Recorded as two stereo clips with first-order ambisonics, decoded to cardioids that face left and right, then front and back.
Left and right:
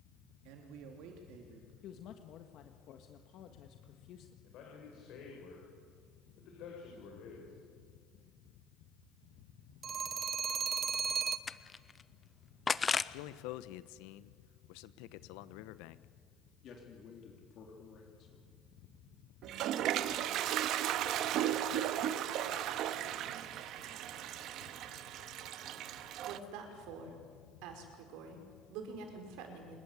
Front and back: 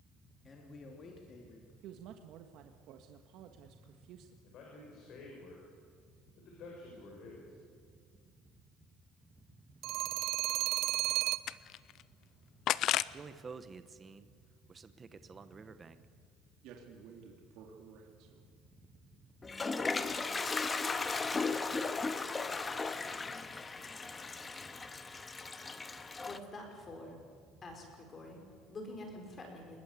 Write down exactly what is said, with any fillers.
And we await a report. He was much mortified, of course, and apologized profusely. If I didn't say a word, the deductions were his. The only foes he had seen were some pickets along the riverbank. Yet he waited for her answer. What's that for? Asked Grigori, looking at him threateningly.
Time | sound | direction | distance
0.5 | a man speaking | 75° right | 2.5 m
1.8 | a woman speaking | 140° left | 1.4 m
4.4 | a man speaking | 45° left | 6 m
9.8 | a phone ringing | 150° right | 1.0 m
11.5 | crushing | 20° left | 0.5 m
13.1 | a man speaking | 105° left | 1.0 m
16.6 | a man speaking | 145° left | 3.5 m
19.4 | a toilet flushing | 70° right | 0.9 m
26.2 | a woman speaking | 70° right | 5 m